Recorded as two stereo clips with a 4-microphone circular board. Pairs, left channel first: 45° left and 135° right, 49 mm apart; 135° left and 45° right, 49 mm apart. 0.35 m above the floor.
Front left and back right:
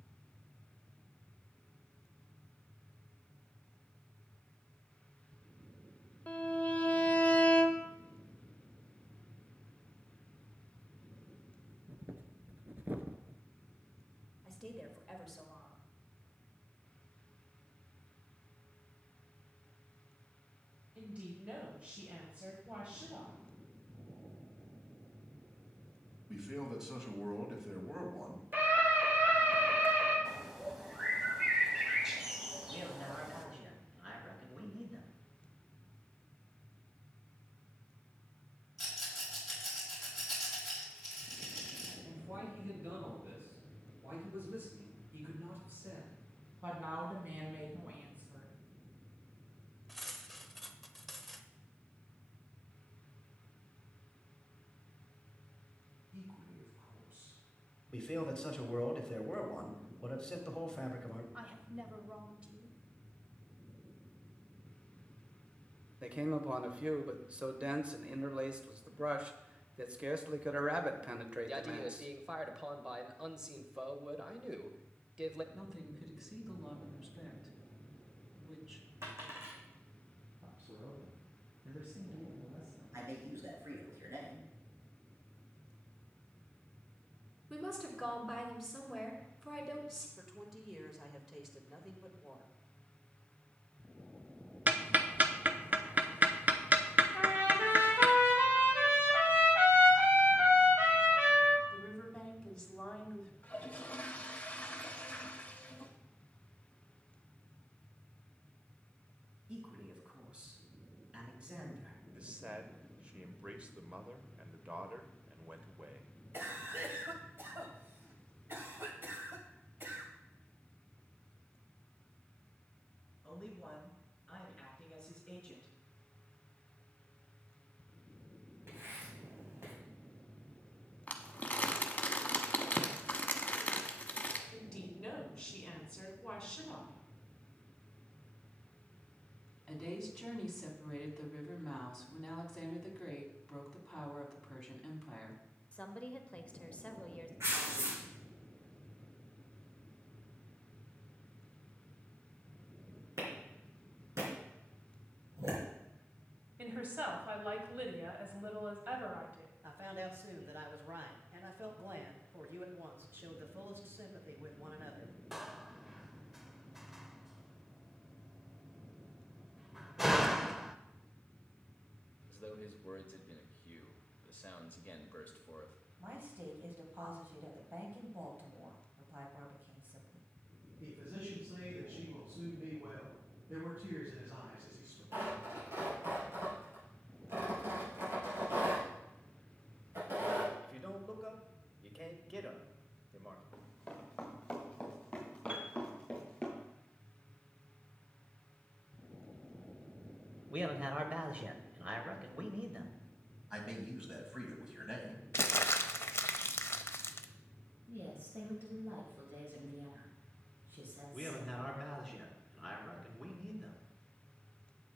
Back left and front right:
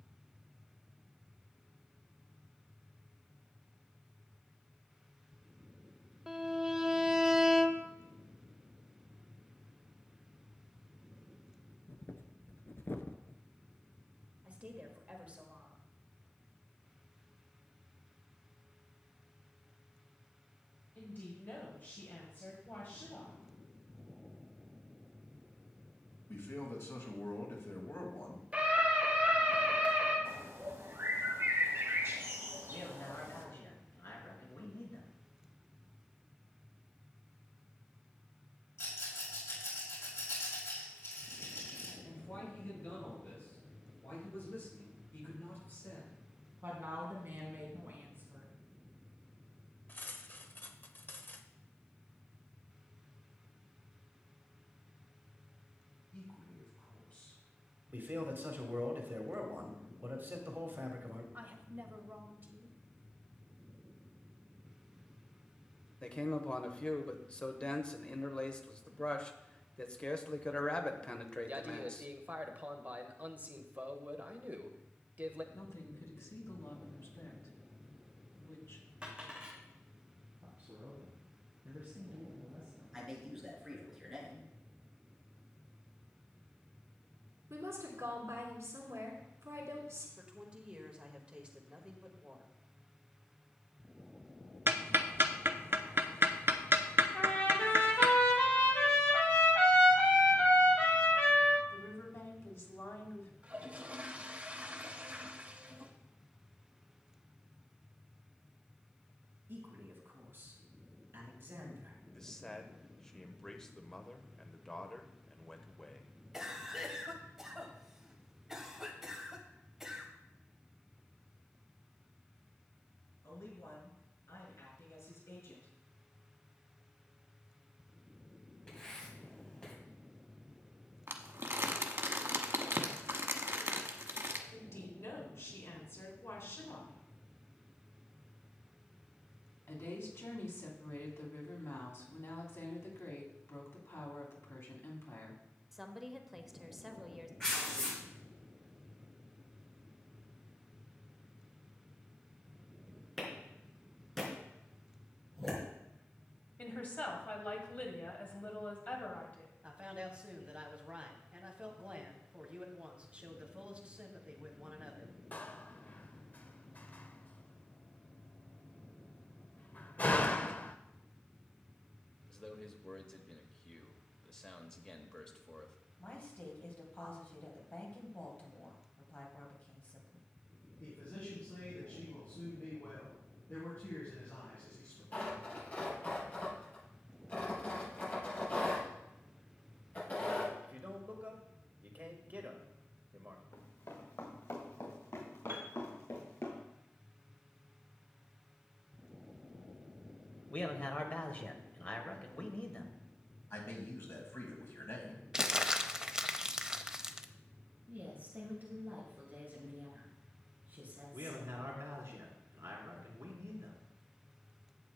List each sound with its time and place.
6.3 s a violin: 25° left, 0.5 m
11.7 s breathing: 175° left, 0.7 m
14.4 s a woman speaking: 35° right, 1.5 m
20.9 s a woman speaking: 170° left, 2 m
26.3 s a man speaking: 145° left, 2.5 m
28.5 s a scream: 100° right, 2.5 m
30.2 s a bird: 55° right, 1.4 m
32.7 s a man speaking: 150° left, 3.5 m
38.8 s a rattle: 135° left, 4 m
42.0 s a man speaking: straight behind, 6 m
46.6 s a woman speaking: 80° right, 3.5 m
49.9 s cutlery clinking: 130° left, 0.7 m
56.1 s a man speaking: 170° right, 1.8 m
57.9 s a man speaking: 20° right, 1.6 m
61.3 s a woman speaking: 75° right, 1.2 m
66.0 s a man speaking: 175° right, 0.9 m
71.5 s a man speaking: 65° right, 1.0 m
75.5 s a woman speaking: 145° left, 2 m
79.0 s a dropped coin: 115° right, 3.5 m
80.4 s a man speaking: 90° right, 2 m
82.9 s a man speaking: 125° right, 4 m
87.5 s a woman speaking: 50° right, 3 m
90.2 s a woman speaking: 60° right, 1.5 m
94.7 s ticking: 80° right, 0.7 m
97.1 s a trumpet: straight behind, 6 m
101.7 s a woman speaking: 120° left, 2 m
103.4 s a toilet flushing: straight ahead, 0.9 m
109.5 s a man speaking: 70° right, 2.5 m
112.1 s a man speaking: 160° right, 0.9 m
116.3 s a cough: 120° right, 2 m
123.2 s a man speaking: 120° left, 5 m
128.7 s writing: 155° right, 2.5 m
131.1 s crumpling: 15° right, 0.9 m
134.5 s a woman speaking: 120° left, 3 m
139.7 s a woman speaking: 130° left, 2.5 m
145.7 s a woman speaking: 35° left, 0.9 m
147.4 s tearing paper: 150° right, 5.5 m
153.2 s a clap: 140° right, 3.5 m
156.6 s a woman speaking: 175° right, 1.9 m
159.6 s a man speaking: 105° right, 1.7 m
165.3 s a door slam: 145° left, 0.6 m
172.3 s a man speaking: 75° left, 1.0 m
176.0 s a woman speaking: 175° right, 2.5 m
180.8 s a man speaking: straight behind, 3.5 m
185.1 s tearing paper: 170° right, 5.5 m
190.6 s a man speaking: 40° right, 1.5 m
193.5 s running footsteps: 115° left, 2.5 m
195.5 s a piano: 75° right, 1.8 m
200.5 s a man speaking: 175° left, 1.3 m
203.5 s a man speaking: 150° left, 2.5 m
205.3 s crumpling: 30° left, 0.6 m
207.9 s a woman speaking: 100° right, 4 m
211.1 s a man speaking: 50° right, 3 m